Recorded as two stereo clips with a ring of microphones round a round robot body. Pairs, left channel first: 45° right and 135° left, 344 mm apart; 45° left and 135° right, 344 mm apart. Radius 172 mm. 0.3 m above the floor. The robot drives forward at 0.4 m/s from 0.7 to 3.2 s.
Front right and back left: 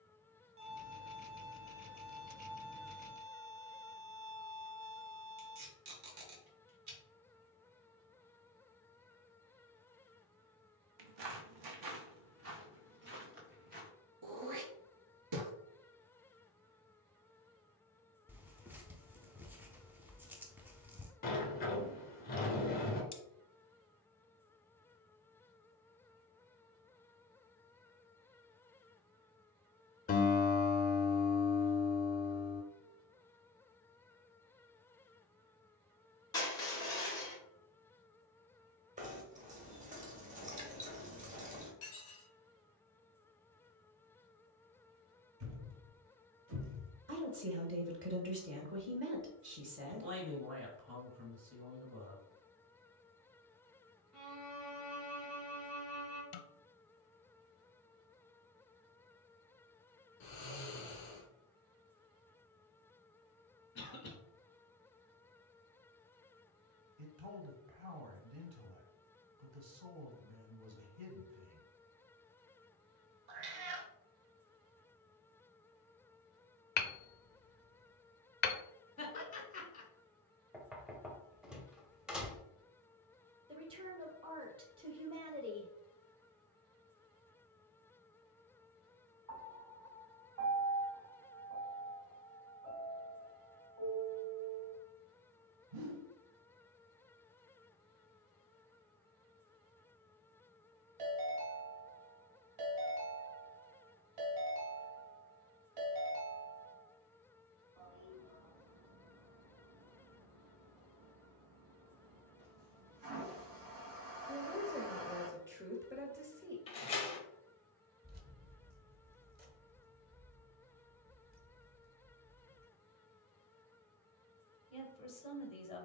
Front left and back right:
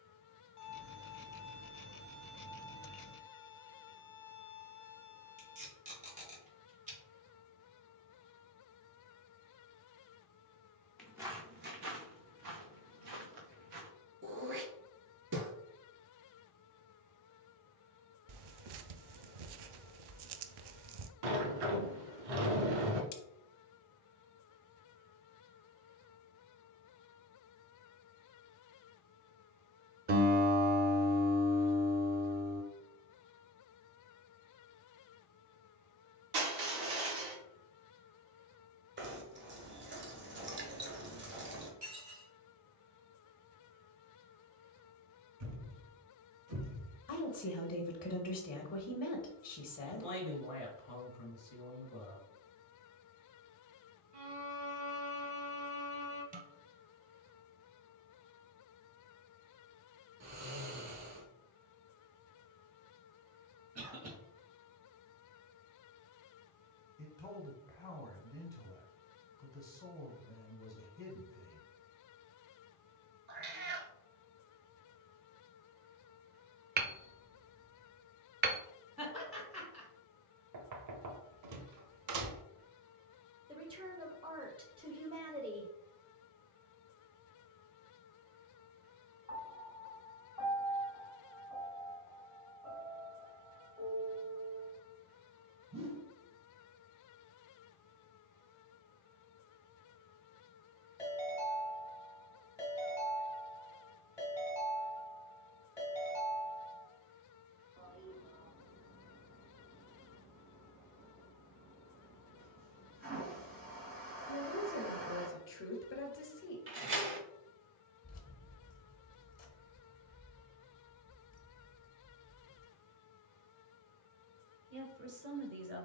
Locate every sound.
0.6 s a violin: 80° left, 1.0 m; by 5.6 s 130° left, 1.3 m
5.4 s tape being pulled: 160° left, 1.6 m
11.0 s footsteps: 135° left, 1.0 m; by 13.9 s 155° right, 2.5 m
14.2 s throat clearing: 165° left, 1.1 m
18.3 s tearing paper: 140° right, 0.5 m
21.2 s a sliding door: 110° right, 1.0 m
23.1 s cutlery clinking: 20° left, 0.6 m
30.1 s a guitar: 90° right, 0.6 m
36.3 s crushing: 125° right, 2 m
39.0 s knocking: 170° right, 1.0 m
41.8 s dishes clattering: 95° right, 2 m
45.4 s a thud: 175° right, 1.0 m
47.1 s a woman speaking: 100° left, 1.0 m
49.9 s a man speaking: 75° left, 1.3 m
54.1 s a violin: 135° right, 2 m
56.3 s a snare drum: 65° right, 0.6 m
60.2 s snoring: 90° right, 2 m
63.8 s a cough: 95° right, 2 m
67.0 s a man speaking: 125° left, 1.8 m
73.3 s a cat meowing: 160° left, 0.8 m
76.8 s hammering: 90° right, 0.6 m
79.0 s laughter: 50° right, 1.2 m
80.5 s knocking: 140° right, 0.7 m
83.5 s a woman speaking: straight behind, 1.0 m
89.3 s a piano: 155° left, 2.5 m
95.7 s a whoosh: 150° left, 1.0 m
101.0 s a ringtone: 125° left, 1.7 m
107.8 s a toilet flushing: 165° left, 1.9 m
114.3 s a woman speaking: 60° left, 1.4 m
116.7 s a door slam: 110° right, 1.2 m
118.0 s keys jangling: 95° left, 0.9 m
124.7 s a woman speaking: 105° right, 1.0 m